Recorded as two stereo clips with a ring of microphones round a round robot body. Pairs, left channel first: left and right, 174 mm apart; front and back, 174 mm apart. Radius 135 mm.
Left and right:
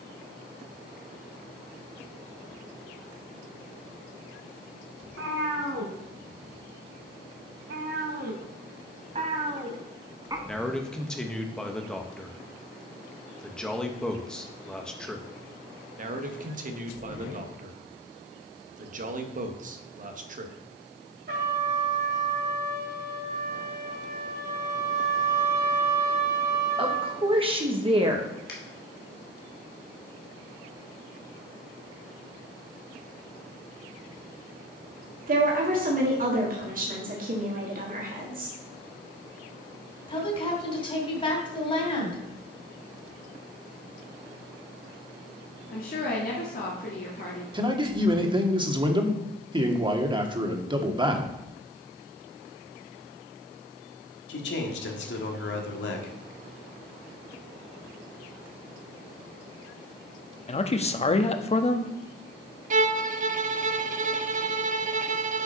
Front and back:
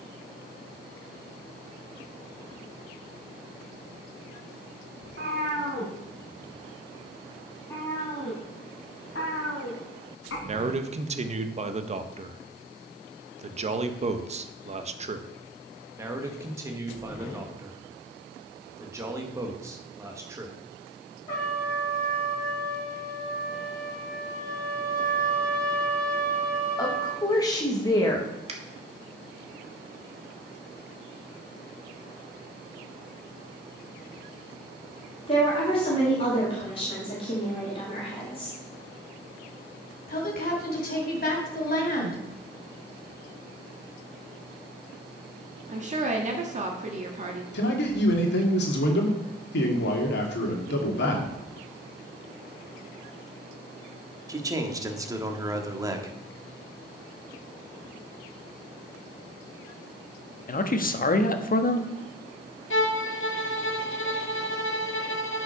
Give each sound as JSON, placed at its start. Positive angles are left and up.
{"t": 5.0, "sound": "a cat meowing", "azimuth_deg": -130, "distance_m": 2.0}
{"t": 10.5, "sound": "a man speaking", "azimuth_deg": 175, "distance_m": 0.8}
{"t": 16.0, "sound": "a man speaking", "azimuth_deg": -110, "distance_m": 1.0}
{"t": 21.3, "sound": "a trumpet", "azimuth_deg": -65, "distance_m": 3.0}
{"t": 26.8, "sound": "a woman speaking", "azimuth_deg": -55, "distance_m": 1.1}
{"t": 28.5, "sound": "a finger snap", "azimuth_deg": 125, "distance_m": 1.7}
{"t": 35.3, "sound": "a woman speaking", "azimuth_deg": -60, "distance_m": 2.0}
{"t": 40.1, "sound": "a woman speaking", "azimuth_deg": 35, "distance_m": 2.5}
{"t": 45.7, "sound": "a woman speaking", "azimuth_deg": 130, "distance_m": 1.4}
{"t": 47.5, "sound": "a man speaking", "azimuth_deg": -25, "distance_m": 1.5}
{"t": 54.3, "sound": "a man speaking", "azimuth_deg": 110, "distance_m": 1.4}
{"t": 60.5, "sound": "a man speaking", "azimuth_deg": 35, "distance_m": 1.0}
{"t": 62.7, "sound": "a violin", "azimuth_deg": -45, "distance_m": 0.6}